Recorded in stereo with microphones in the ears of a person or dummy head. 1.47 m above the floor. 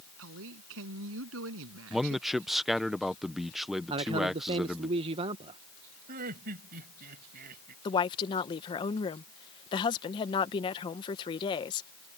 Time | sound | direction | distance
0.2 | a man speaking | 85° right | ?
1.9 | a man speaking | 10° right (ahead or behind) | ?
3.9 | a man speaking | 40° right (ahead or behind) | ?
6.1 | laughter | 60° right (ahead or behind) | ?
7.8 | a woman speaking | 15° left (ahead or behind) | ?